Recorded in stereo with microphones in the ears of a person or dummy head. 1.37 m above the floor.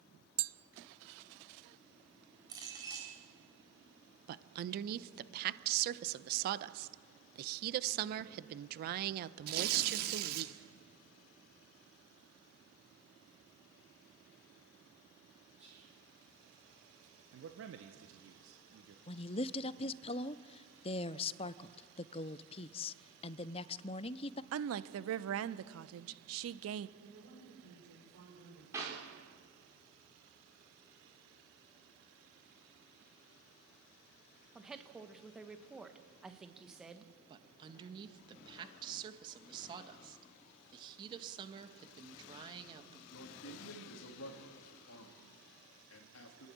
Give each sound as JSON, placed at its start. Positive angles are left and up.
{"t": 0.4, "sound": "tapping", "side_deg": -75, "distance_m": 0.6}
{"t": 2.5, "sound": "a clink", "side_deg": -25, "distance_m": 4.5}
{"t": 4.3, "sound": "a woman speaking", "side_deg": -55, "distance_m": 0.8}
{"t": 9.5, "sound": "tearing paper", "side_deg": -55, "distance_m": 2.0}
{"t": 15.6, "sound": "whispering", "side_deg": -35, "distance_m": 5.0}
{"t": 17.3, "sound": "a man speaking", "side_deg": -65, "distance_m": 1.3}
{"t": 19.1, "sound": "a woman speaking", "side_deg": 30, "distance_m": 0.6}
{"t": 24.5, "sound": "a woman speaking", "side_deg": -75, "distance_m": 0.9}
{"t": 27.0, "sound": "a man speaking", "side_deg": -85, "distance_m": 5.0}
{"t": 28.7, "sound": "a clap", "side_deg": -15, "distance_m": 4.0}
{"t": 34.5, "sound": "a woman speaking", "side_deg": 0, "distance_m": 1.1}
{"t": 37.3, "sound": "a woman speaking", "side_deg": -25, "distance_m": 1.6}
{"t": 43.1, "sound": "a man speaking", "side_deg": 75, "distance_m": 2.5}